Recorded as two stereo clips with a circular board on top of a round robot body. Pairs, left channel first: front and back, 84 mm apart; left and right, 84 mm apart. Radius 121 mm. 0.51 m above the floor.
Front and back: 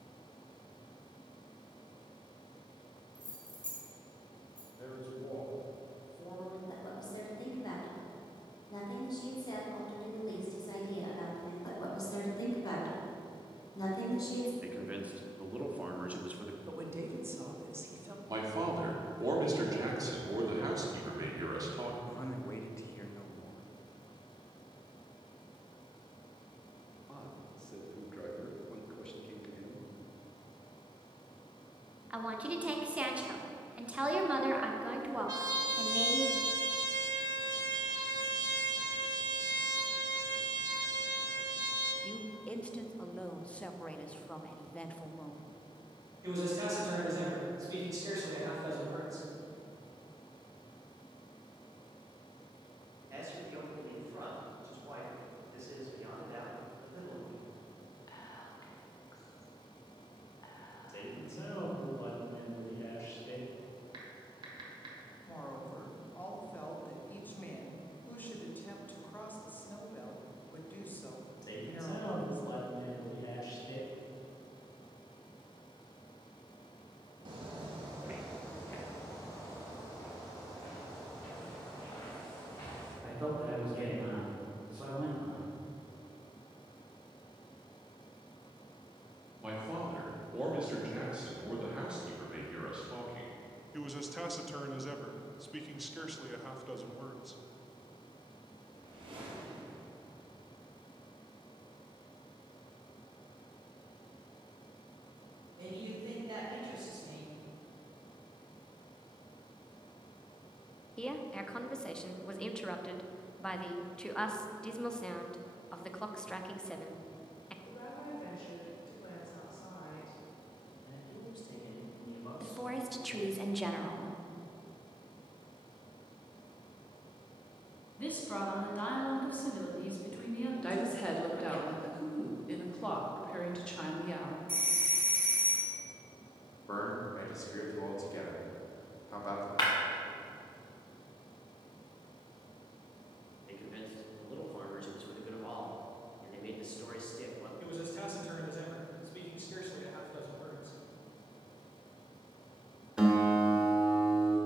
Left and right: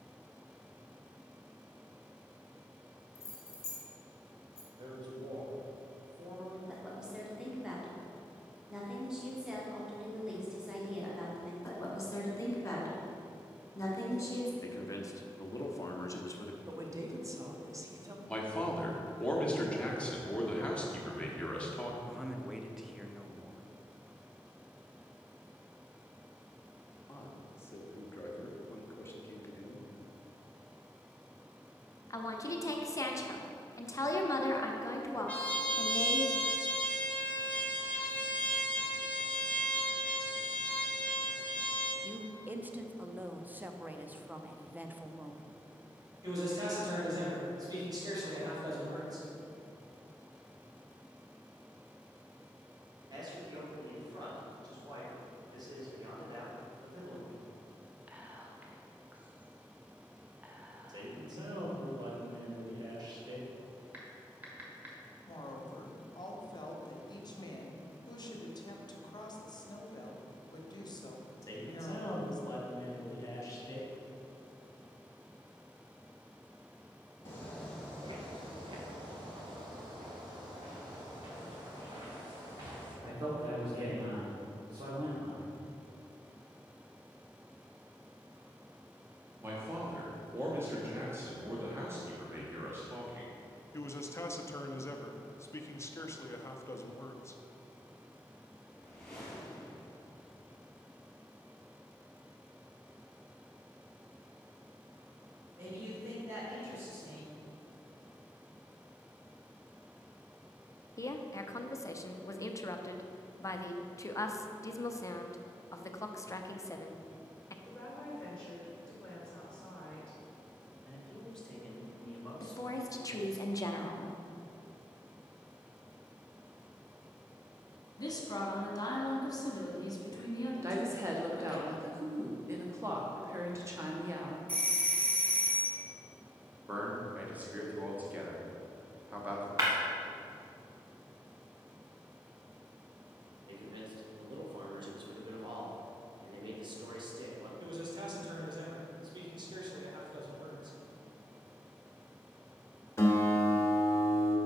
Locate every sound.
3.1 s keys jangling: 25° left, 2.5 m
4.8 s a man speaking: 65° right, 2.5 m
6.7 s a woman speaking: 10° right, 1.7 m
11.6 s a woman speaking: 35° left, 2.5 m
14.6 s a man speaking: 115° left, 0.9 m
16.7 s a woman speaking: 130° right, 1.0 m
18.3 s a man speaking: 160° left, 1.4 m
22.0 s a man speaking: 10° right, 0.8 m
27.1 s a man speaking: 70° left, 1.2 m
32.1 s a woman speaking: 115° left, 1.0 m
35.3 s a trumpet: 160° left, 1.2 m
42.0 s a woman speaking: 55° right, 0.7 m
46.2 s a man speaking: 135° right, 2.5 m
53.1 s a man speaking: 125° right, 2.5 m
58.1 s whispering: 25° right, 1.1 m
60.9 s a man speaking: 55° right, 2.0 m
63.9 s typing on a keyboard: 160° right, 1.4 m
65.3 s a woman speaking: 65° left, 1.2 m
71.4 s a man speaking: 40° left, 1.9 m
77.2 s footsteps: 150° left, 0.7 m; by 82.9 s 50° right, 3.5 m
83.0 s a man speaking: 105° right, 1.8 m
89.4 s a man speaking: 110° right, 1.3 m
93.7 s a man speaking: 90° left, 0.8 m
98.7 s a whoosh: 170° left, 2 m
105.6 s a man speaking: 145° right, 2.5 m
111.0 s a woman speaking: 75° left, 0.7 m
117.6 s a woman speaking: 15° left, 2.5 m
120.8 s a man speaking: 10° left, 1.9 m
122.4 s a woman speaking: 90° left, 0.9 m
128.0 s a woman speaking: 65° left, 1.5 m
130.6 s a woman speaking: 70° right, 1.1 m
134.5 s a doorbell: 145° left, 1.3 m
136.7 s a man speaking: 25° right, 1.5 m
139.6 s breaking glass: 40° right, 1.3 m
143.5 s a man speaking: 75° right, 1.6 m
147.6 s a man speaking: 65° right, 1.7 m
153.0 s a guitar: 110° left, 1.4 m